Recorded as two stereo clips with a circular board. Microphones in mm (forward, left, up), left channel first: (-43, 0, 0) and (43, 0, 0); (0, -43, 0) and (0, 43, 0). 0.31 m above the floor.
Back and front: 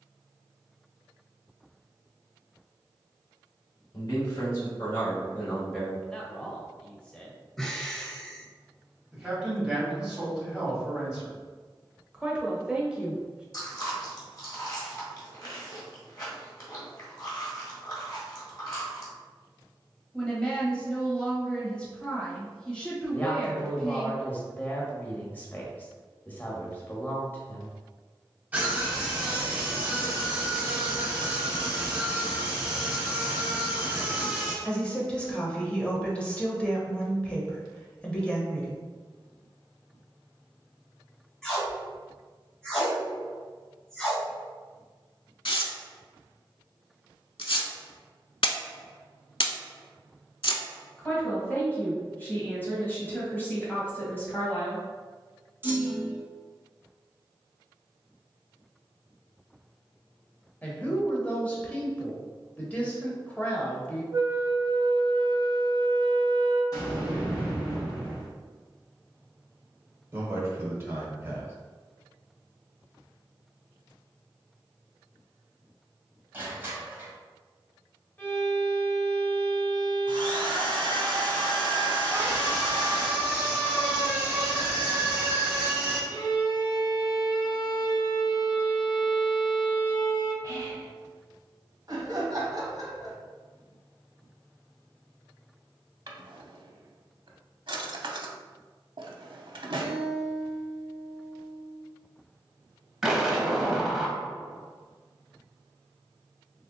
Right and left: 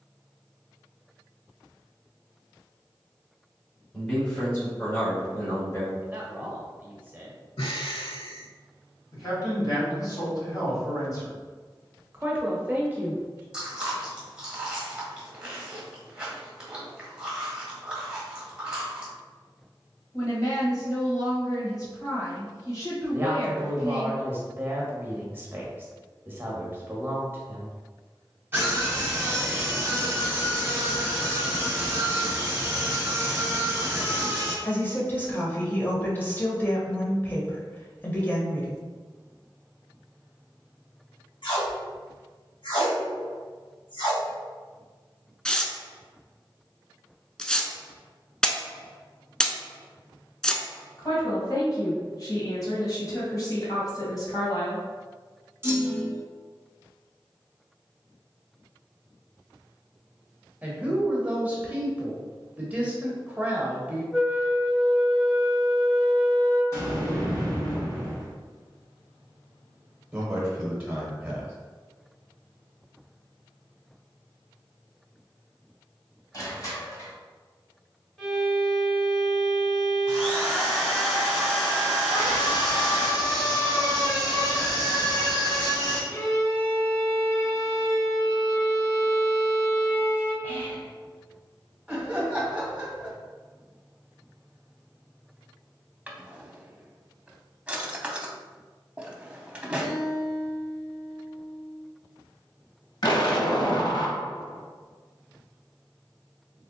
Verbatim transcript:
Being friends with Bernard would have been unfair. The captain then consulted Hell for answer. When a man is no longer in his prime, he should The beware of optical paying... heart is their breathing space. The suburbs belong to them. As he sipped his coffee, he opened a still damp morning paper and began reading. "Quite well, thank you," she answered as she took her seat opposite Miss Carlyle. And who were those people? The distant crowd be... So much for the time past.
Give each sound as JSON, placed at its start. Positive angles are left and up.
{"t": 3.9, "sound": "a man speaking", "azimuth_deg": -155, "distance_m": 1.5}
{"t": 6.0, "sound": "a man speaking", "azimuth_deg": 115, "distance_m": 0.9}
{"t": 7.6, "sound": "breathing", "azimuth_deg": -95, "distance_m": 0.6}
{"t": 9.1, "sound": "a man speaking", "azimuth_deg": -80, "distance_m": 1.8}
{"t": 12.1, "sound": "a woman speaking", "azimuth_deg": 60, "distance_m": 0.9}
{"t": 13.5, "sound": "chewing", "azimuth_deg": 165, "distance_m": 1.4}
{"t": 20.1, "sound": "a woman speaking", "azimuth_deg": -105, "distance_m": 1.2}
{"t": 23.1, "sound": "a woman speaking", "azimuth_deg": 130, "distance_m": 1.0}
{"t": 28.5, "sound": "a scream", "azimuth_deg": 55, "distance_m": 1.2}
{"t": 34.6, "sound": "a woman speaking", "azimuth_deg": -120, "distance_m": 0.9}
{"t": 41.4, "sound": "tape being pulled", "azimuth_deg": -100, "distance_m": 1.9}
{"t": 45.5, "sound": "tearing paper", "azimuth_deg": -170, "distance_m": 0.5}
{"t": 51.0, "sound": "a woman speaking", "azimuth_deg": -120, "distance_m": 1.7}
{"t": 55.6, "sound": "a clunk", "azimuth_deg": 45, "distance_m": 1.2}
{"t": 60.6, "sound": "a woman speaking", "azimuth_deg": 135, "distance_m": 0.9}
{"t": 64.1, "sound": "a flute", "azimuth_deg": 10, "distance_m": 0.7}
{"t": 66.7, "sound": "an explosion", "azimuth_deg": -140, "distance_m": 1.7}
{"t": 70.1, "sound": "a man speaking", "azimuth_deg": 25, "distance_m": 1.0}
{"t": 76.3, "sound": "crushing", "azimuth_deg": -60, "distance_m": 1.4}
{"t": 78.2, "sound": "a violin", "azimuth_deg": -165, "distance_m": 1.4}
{"t": 80.1, "sound": "a drill", "azimuth_deg": -5, "distance_m": 1.5}
{"t": 82.1, "sound": "a scream", "azimuth_deg": -75, "distance_m": 1.8}
{"t": 86.1, "sound": "a violin", "azimuth_deg": -145, "distance_m": 0.6}
{"t": 90.4, "sound": "whispering", "azimuth_deg": -35, "distance_m": 1.8}
{"t": 91.9, "sound": "laughter", "azimuth_deg": 10, "distance_m": 1.3}
{"t": 96.1, "sound": "a drawer", "azimuth_deg": 15, "distance_m": 0.5}
{"t": 99.8, "sound": "a guitar", "azimuth_deg": -175, "distance_m": 1.3}
{"t": 103.0, "sound": "an explosion", "azimuth_deg": -80, "distance_m": 0.7}